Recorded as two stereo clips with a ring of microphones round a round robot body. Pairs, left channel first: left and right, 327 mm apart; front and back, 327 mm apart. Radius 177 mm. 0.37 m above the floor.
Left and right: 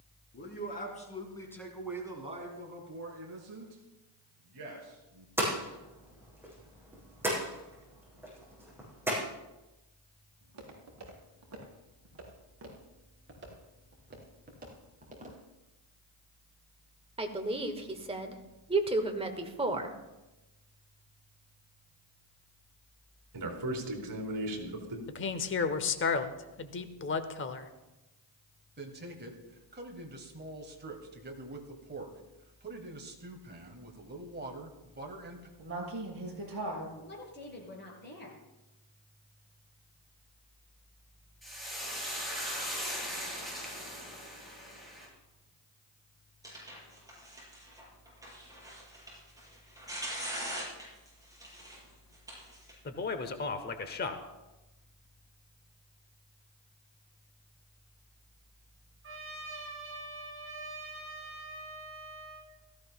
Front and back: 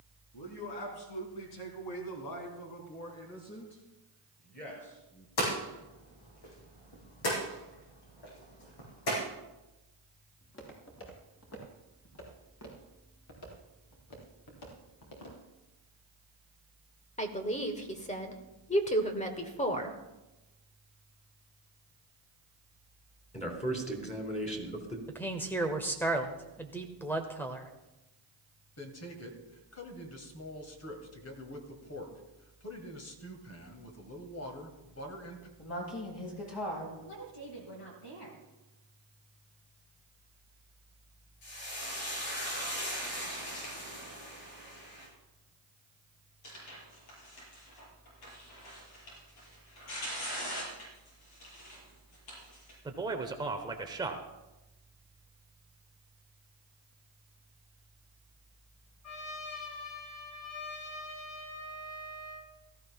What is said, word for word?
Will you absolutely take away the life of a poor innocent? Yes. I believe, he said, you two have met before. In our first examination of the... The pains here were scarlet, a deep blood color. Then take it, cut it into small strips together with the pork. Put it in a stew pan with a little water, butter, and... The monkey and his guitar. What if David were not there? The boy was off like a shot.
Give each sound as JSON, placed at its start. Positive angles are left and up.
{"t": 0.3, "sound": "a man speaking", "azimuth_deg": 35, "distance_m": 3.5}
{"t": 5.4, "sound": "hammering", "azimuth_deg": -5, "distance_m": 6.5}
{"t": 10.4, "sound": "footsteps", "azimuth_deg": -55, "distance_m": 5.0}
{"t": 17.2, "sound": "a woman speaking", "azimuth_deg": -40, "distance_m": 1.4}
{"t": 23.3, "sound": "a man speaking", "azimuth_deg": -70, "distance_m": 4.0}
{"t": 25.1, "sound": "a man speaking", "azimuth_deg": 80, "distance_m": 0.9}
{"t": 28.8, "sound": "a man speaking", "azimuth_deg": -35, "distance_m": 2.5}
{"t": 35.6, "sound": "a woman speaking", "azimuth_deg": -40, "distance_m": 7.0}
{"t": 37.0, "sound": "a woman speaking", "azimuth_deg": 30, "distance_m": 6.0}
{"t": 41.4, "sound": "frying", "azimuth_deg": 0, "distance_m": 7.5}
{"t": 46.4, "sound": "tearing paper", "azimuth_deg": -10, "distance_m": 7.0}
{"t": 52.9, "sound": "a man speaking", "azimuth_deg": 115, "distance_m": 0.9}
{"t": 59.0, "sound": "a trumpet", "azimuth_deg": -40, "distance_m": 3.0}